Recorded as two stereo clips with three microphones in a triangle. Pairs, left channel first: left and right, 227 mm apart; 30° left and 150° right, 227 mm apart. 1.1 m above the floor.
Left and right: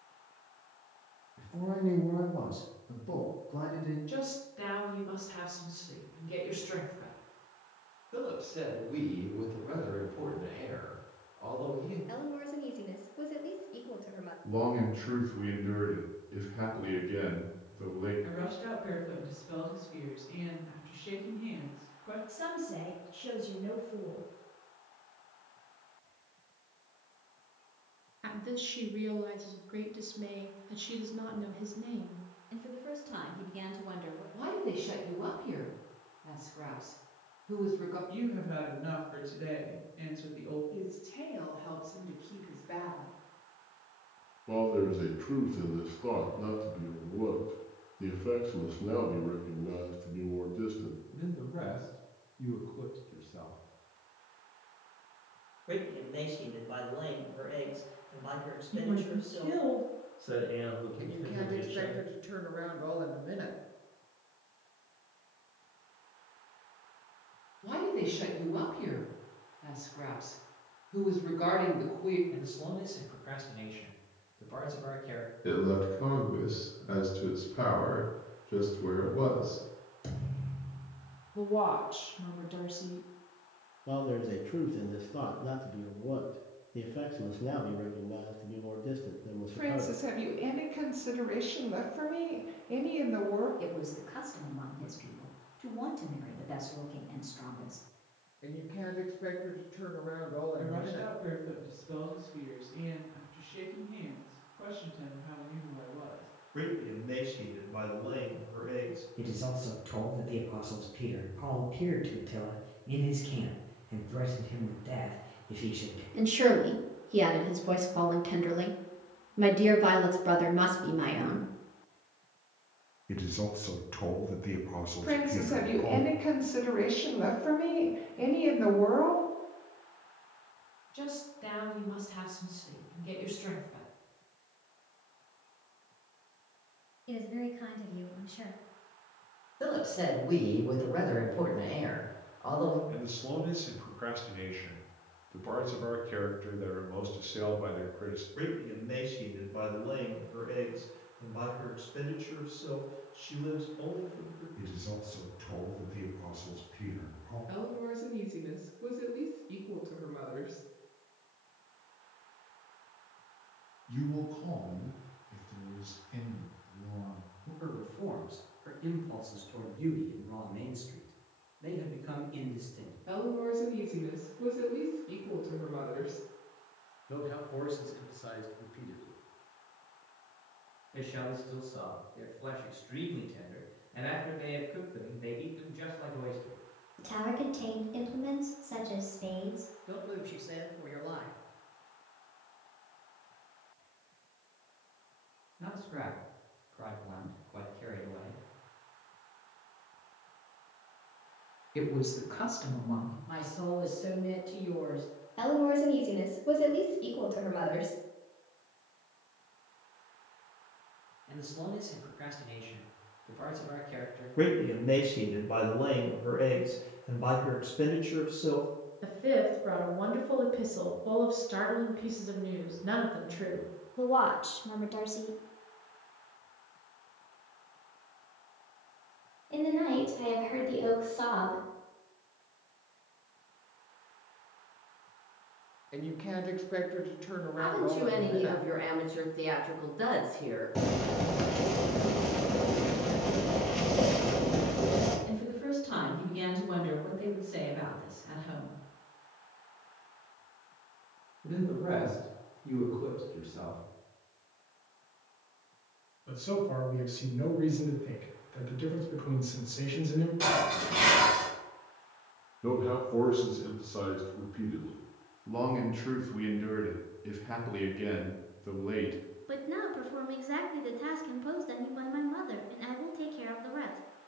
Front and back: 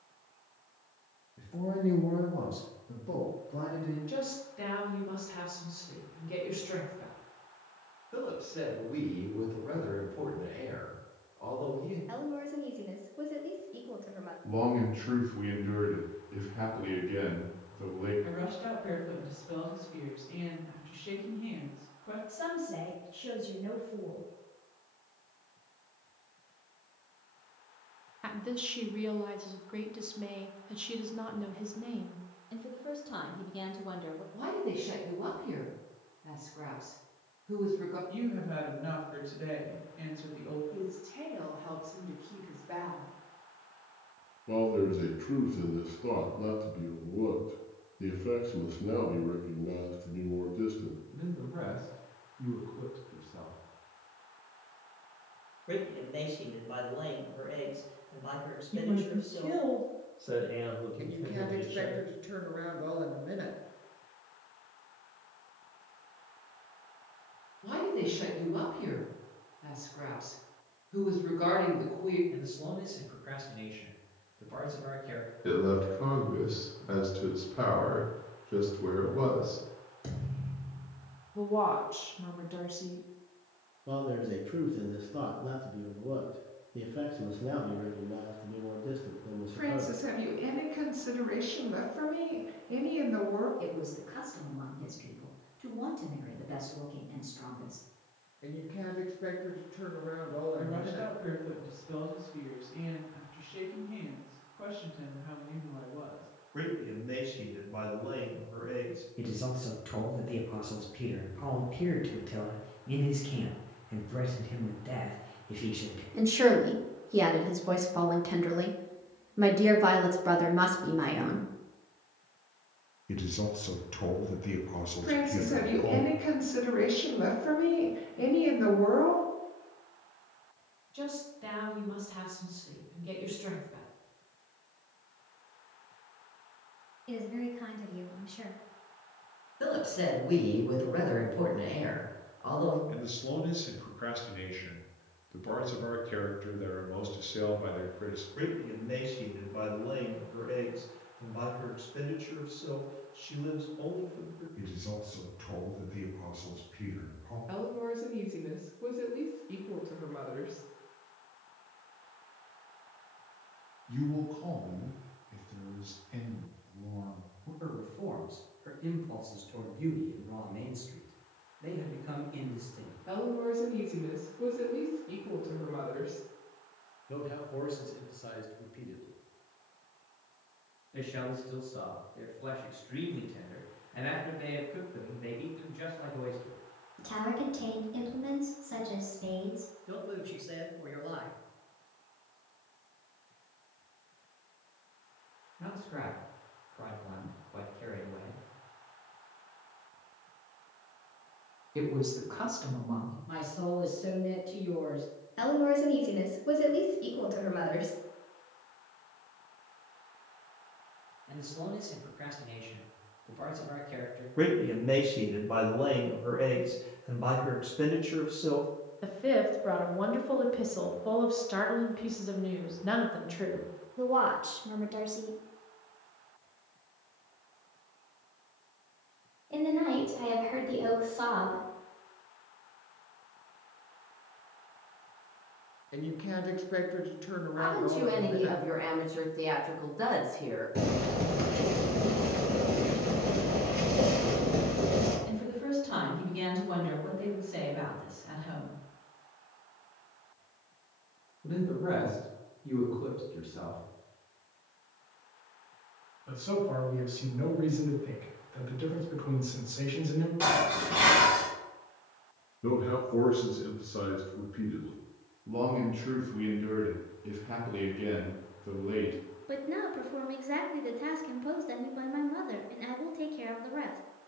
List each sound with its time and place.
1.4 s a man speaking: 45° right, 0.8 m; by 4.0 s 80° left, 1.6 m
4.1 s a woman speaking: 80° left, 1.4 m
8.1 s a woman speaking: 50° right, 1.9 m
12.1 s a woman speaking: 130° left, 0.6 m
14.4 s a man speaking: 95° right, 1.8 m
18.2 s a woman speaking: 60° left, 1.5 m
22.3 s a woman speaking: 95° right, 1.4 m
28.2 s a woman speaking: 65° right, 0.6 m
32.5 s a woman speaking: 40° right, 0.7 m
34.3 s a woman speaking: 105° right, 0.9 m
38.1 s a woman speaking: 70° right, 1.9 m
40.7 s a woman speaking: 135° left, 1.3 m
44.5 s a man speaking: 5° right, 0.8 m
51.1 s a man speaking: 140° left, 1.9 m
55.7 s a man speaking: 30° right, 1.4 m
58.7 s a man speaking: 75° right, 1.2 m
61.0 s a woman speaking: 110° right, 0.8 m
67.6 s a woman speaking: 50° left, 1.1 m
72.3 s a man speaking: 150° left, 0.9 m
75.4 s a man speaking: 120° left, 1.1 m
80.0 s a thud: 130° left, 1.8 m
81.3 s a woman speaking: 90° left, 0.7 m
83.9 s a man speaking: 145° left, 0.5 m
89.5 s a woman speaking: 155° right, 0.8 m
93.6 s a woman speaking: 170° left, 1.0 m
98.4 s a woman speaking: 55° left, 0.5 m
100.6 s a woman speaking: 55° right, 1.7 m
106.5 s a man speaking: 75° right, 2.0 m
109.2 s a man speaking: 55° right, 0.8 m
116.1 s a woman speaking: 80° right, 0.5 m
123.1 s a man speaking: 20° left, 0.5 m
125.0 s a woman speaking: 5° left, 1.0 m
130.9 s a woman speaking: 145° left, 1.6 m
137.1 s a woman speaking: 115° left, 0.9 m
139.6 s a woman speaking: 20° left, 1.1 m
142.9 s a man speaking: 10° right, 0.8 m
148.3 s a man speaking: 70° left, 1.8 m
154.6 s a man speaking: 65° right, 1.7 m
157.5 s a woman speaking: 65° right, 0.7 m
163.9 s a man speaking: 115° left, 1.6 m
167.6 s a man speaking: 100° right, 1.4 m
173.1 s a woman speaking: 70° right, 1.9 m
177.1 s a man speaking: 70° left, 0.7 m
180.9 s a man speaking: 60° left, 1.7 m
187.0 s a woman speaking: 145° right, 1.0 m
189.9 s a man speaking: 135° right, 0.9 m
195.6 s a man speaking: 50° right, 1.8 m
201.8 s a woman speaking: 135° left, 0.9 m
203.3 s a woman speaking: 60° left, 1.7 m
205.4 s a woman speaking: 30° left, 0.9 m
211.3 s a man speaking: 100° right, 1.5 m
214.4 s a man speaking: 125° left, 0.6 m
219.0 s a woman speaking: 60° right, 0.8 m
224.0 s a woman speaking: 155° left, 0.6 m
229.5 s a woman speaking: 135° left, 1.7 m
235.9 s a woman speaking: 5° left, 0.6 m
237.6 s a woman speaking: 75° right, 0.9 m
240.8 s boiling: straight behind, 0.8 m
245.3 s a woman speaking: 100° right, 2.0 m
251.4 s a man speaking: 40° right, 1.3 m
256.3 s a man speaking: 130° left, 1.8 m
260.4 s dishes clattering: 65° right, 1.8 m
262.6 s a man speaking: straight ahead, 0.7 m
265.5 s a man speaking: straight behind, 0.8 m
269.5 s a woman speaking: 105° right, 0.6 m